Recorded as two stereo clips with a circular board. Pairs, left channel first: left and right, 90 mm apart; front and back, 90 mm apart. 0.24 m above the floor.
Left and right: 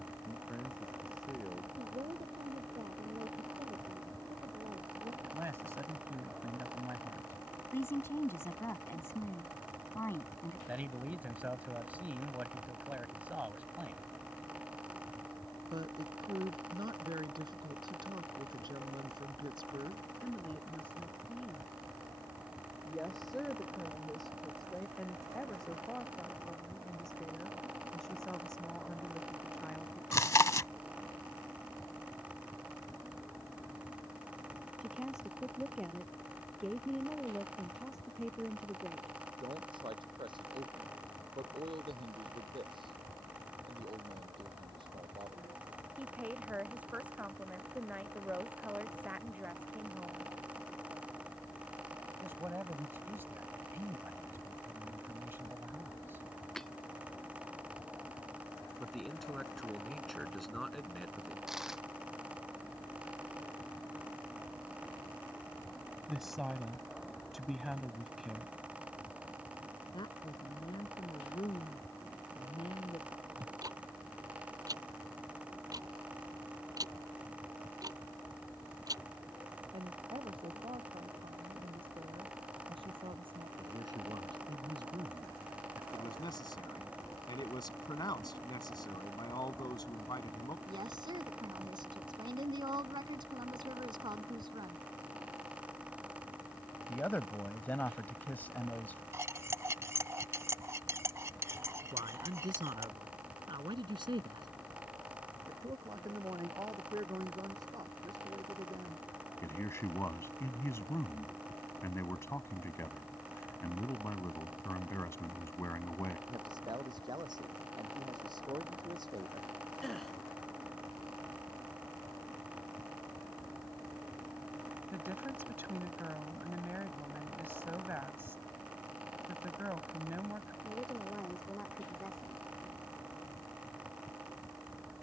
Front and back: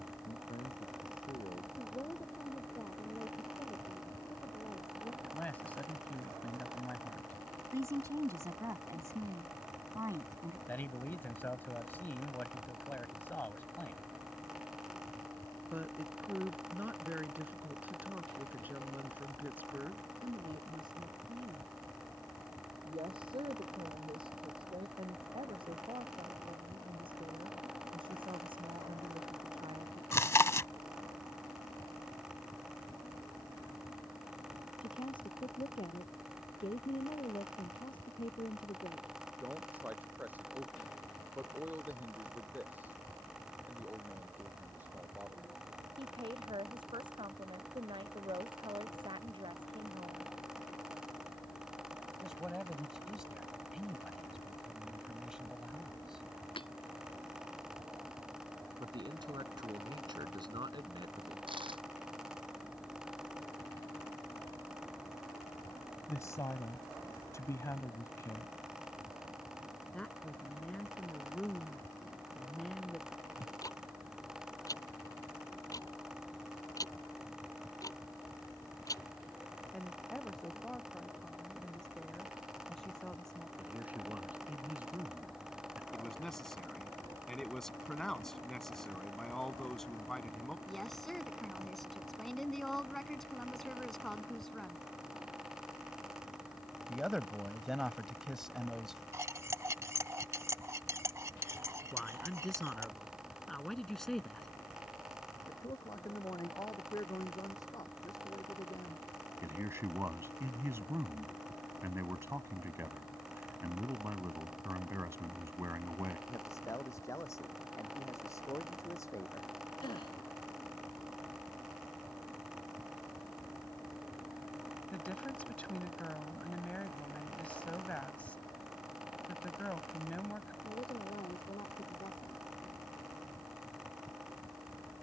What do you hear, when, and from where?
0.2 s a man speaking: 5° left
1.8 s a woman speaking: 65° right
5.2 s a man speaking: 60° right
7.7 s a woman speaking: 140° left
10.7 s a man speaking: 40° right
15.7 s a woman speaking: 115° right
20.2 s a woman speaking: 165° left
22.9 s a woman speaking: 175° left
25.0 s a woman speaking: 175° left
30.1 s chewing: 45° left
34.8 s a woman speaking: 5° right
39.4 s a man speaking: 110° right
46.0 s a woman speaking: 165° right
52.2 s a man speaking: 110° right
56.6 s breaking glass: 5° left
58.8 s a man speaking: straight behind
61.5 s a dropped coin: 175° right
66.1 s a woman speaking: 5° right
69.9 s a woman speaking: 75° left
73.3 s ticking: 45° right
79.7 s a woman speaking: 85° right
83.6 s a man speaking: 115° right
85.9 s a man speaking: 80° left
90.7 s a woman speaking: 85° right
96.9 s a man speaking: 105° left
99.1 s cutlery clinking: 140° right
101.9 s a man speaking: 85° right
105.5 s a man speaking: 45° right
109.4 s a man speaking: 135° left
116.3 s a man speaking: 55° right
119.8 s a gasp: 5° left
124.9 s a woman speaking: 60° right
130.6 s a woman speaking: 10° left